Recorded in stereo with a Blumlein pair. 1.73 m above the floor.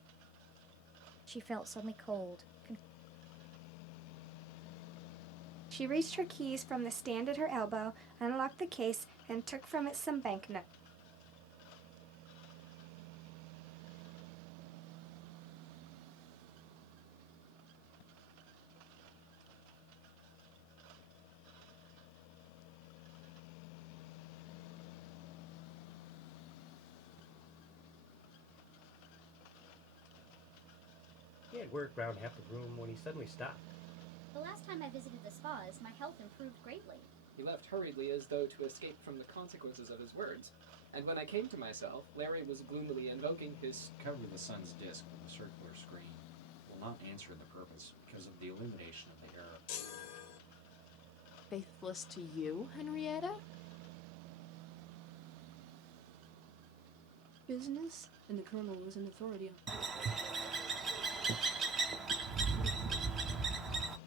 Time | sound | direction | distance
1.3 | a woman speaking | 15° right | 0.6 m
5.7 | a woman speaking | 20° right | 0.9 m
31.5 | a man speaking | 10° left | 0.9 m
34.3 | a woman speaking | 50° right | 1.1 m
37.4 | a man speaking | 70° right | 0.8 m
44.0 | a man speaking | 55° right | 1.4 m
49.7 | a chime | 45° left | 0.9 m
51.5 | a woman speaking | 20° left | 0.6 m
57.5 | a woman speaking | 35° right | 0.9 m
59.7 | a bird | 25° right | 0.8 m